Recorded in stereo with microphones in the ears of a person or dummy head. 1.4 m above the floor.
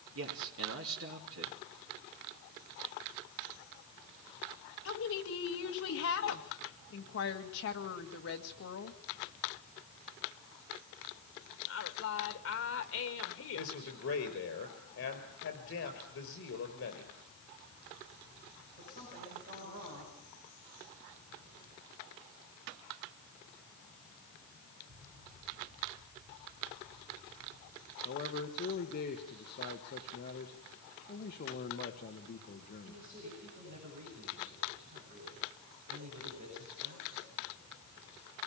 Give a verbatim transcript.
Yes, and I stopped too. How many do you usually have? Inquired Chatterer the red squirrel. I replied, I am here. This was a grave air, and had damped the zeal of many. But something had gone wrong. However, it's early days to decide such matters, and we shall learn much on the depot journey. In the city, people never read newspapers. Not really. Only little bits and scraps.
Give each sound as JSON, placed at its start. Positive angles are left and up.
{"t": 0.1, "sound": "a man speaking", "side_deg": -75, "distance_m": 2.5}
{"t": 4.8, "sound": "a woman speaking", "side_deg": 75, "distance_m": 1.6}
{"t": 11.7, "sound": "a woman speaking", "side_deg": 90, "distance_m": 1.9}
{"t": 13.6, "sound": "a man speaking", "side_deg": 70, "distance_m": 5.0}
{"t": 18.8, "sound": "a woman speaking", "side_deg": -45, "distance_m": 8.5}
{"t": 24.9, "sound": "an explosion", "side_deg": -85, "distance_m": 1.7}
{"t": 28.1, "sound": "a man speaking", "side_deg": 50, "distance_m": 1.8}
{"t": 32.9, "sound": "a man speaking", "side_deg": -45, "distance_m": 8.5}